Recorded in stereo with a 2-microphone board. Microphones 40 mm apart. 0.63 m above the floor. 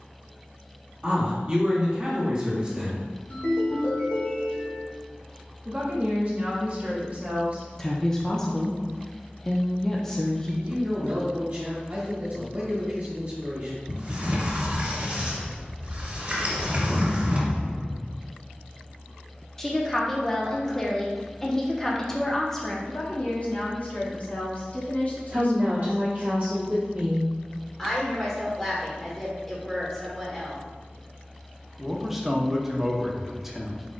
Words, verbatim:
Ah, you were in the cavalry service then. The Buccaneers now reasserted themselves. Tactics possible. And yet, sir, he. You know, Mel, old chap, I think that's a regular piece of inspiration. She could copy well and clearly, and he could come into her office room. The Buccaneers now bestirred themselves to finish the two Come now to my castle with me. I hear myself laughing as if it were someone else. Wolverstone looked him over in contempt.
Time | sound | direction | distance
1.0 | a man speaking | 25° right (ahead or behind) | 1.2 m
3.3 | a ringtone | 65° left (ahead or behind) | 1.7 m
5.7 | a woman speaking | 35° right (ahead or behind) | 1.2 m
7.8 | a woman speaking | 15° left (ahead or behind) | 0.5 m
10.6 | a man speaking | 40° right (ahead or behind) | 1.2 m
13.9 | a sliding door | 40° right (ahead or behind) | 1.9 m
19.6 | a woman speaking | 10° left (ahead or behind) | 0.8 m
22.9 | a woman speaking | 45° left (ahead or behind) | 1.4 m
25.3 | a woman speaking | 35° right (ahead or behind) | 1.1 m
27.8 | a woman speaking | 10° left (ahead or behind) | 1.5 m
31.8 | a man speaking | 5° right (ahead or behind) | 0.7 m